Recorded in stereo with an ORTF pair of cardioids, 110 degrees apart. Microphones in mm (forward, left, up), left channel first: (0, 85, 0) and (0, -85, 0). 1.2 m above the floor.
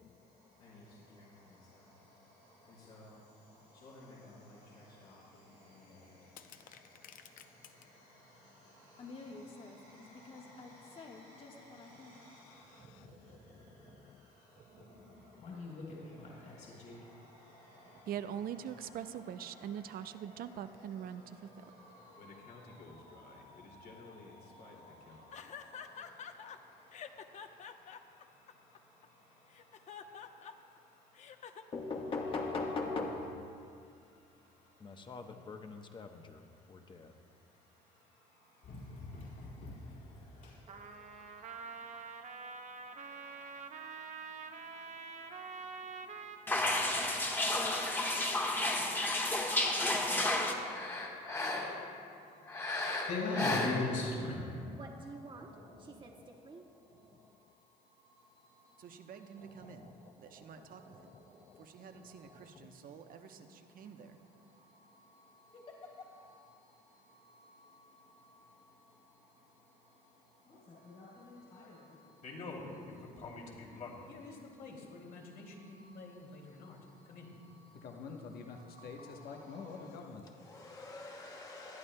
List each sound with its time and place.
0.6 s a man speaking: 70° left, 4 m
6.4 s crushing: 60° left, 0.6 m
9.0 s a woman speaking: 35° left, 1.4 m
15.4 s a man speaking: 45° left, 4 m
18.1 s a woman speaking: 60° right, 0.5 m
22.2 s a man speaking: 65° left, 2.5 m
25.3 s laughter: 45° left, 0.8 m
31.7 s knocking: 30° left, 1.3 m
34.8 s a man speaking: 30° left, 0.9 m
38.6 s running footsteps: 60° left, 4.5 m
40.7 s a trumpet: 45° right, 0.7 m
46.5 s dripping: 10° left, 1.3 m
50.6 s breathing: 20° left, 1.9 m
53.1 s a man speaking: 50° left, 4.5 m
54.8 s a woman speaking: 30° right, 0.9 m
58.8 s a man speaking: 60° right, 0.8 m
65.5 s a giggle: 40° left, 3 m
70.5 s a woman speaking: 40° left, 3 m
72.2 s a man speaking: 50° left, 3 m
74.1 s a man speaking: 60° left, 2.5 m
77.7 s a man speaking: 65° left, 1.1 m
80.3 s a hair dryer: 20° left, 1.2 m